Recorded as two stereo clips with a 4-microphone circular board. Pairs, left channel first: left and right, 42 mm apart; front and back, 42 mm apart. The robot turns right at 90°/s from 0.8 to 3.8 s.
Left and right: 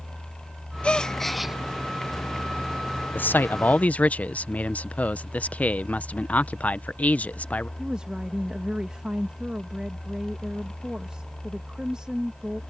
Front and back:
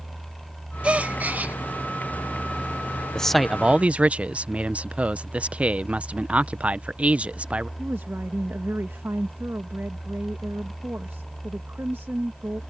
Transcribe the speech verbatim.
The sight of all these riches made him suppose that this cave must have been occupied for ages by... He was riding a very fine thoroughbred gray Arab horse with a crimson gold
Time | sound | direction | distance
0.8 | a gasp | 135° left | ?
3.1 | a man speaking | 70° left | ?
7.8 | a woman speaking | 155° right | ?